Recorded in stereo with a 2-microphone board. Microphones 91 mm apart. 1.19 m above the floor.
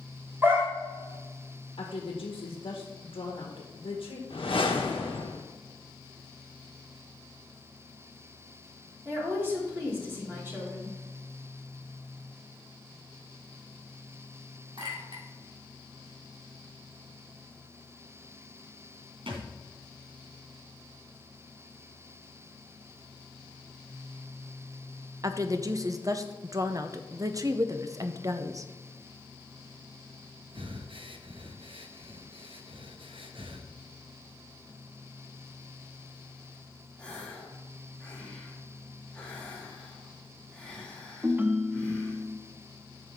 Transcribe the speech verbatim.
After the juice is thus drawn out of the tree. They are always so pleased to see my children. After the juice is thus drawn out, the tree withers and dies.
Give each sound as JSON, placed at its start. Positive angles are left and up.
{"t": 0.4, "sound": "a dog barking", "side_deg": -25, "distance_m": 2.0}
{"t": 1.8, "sound": "a woman speaking", "side_deg": 70, "distance_m": 1.3}
{"t": 4.3, "sound": "a whoosh", "side_deg": 70, "distance_m": 1.3}
{"t": 9.1, "sound": "a woman speaking", "side_deg": -25, "distance_m": 2.5}
{"t": 14.8, "sound": "a clink", "side_deg": -60, "distance_m": 2.5}
{"t": 19.3, "sound": "a thud", "side_deg": -70, "distance_m": 2.5}
{"t": 25.2, "sound": "a woman speaking", "side_deg": -35, "distance_m": 0.6}
{"t": 30.6, "sound": "breathing", "side_deg": -70, "distance_m": 0.7}
{"t": 37.0, "sound": "a gasp", "side_deg": 10, "distance_m": 2.0}
{"t": 41.2, "sound": "a ringtone", "side_deg": -20, "distance_m": 0.6}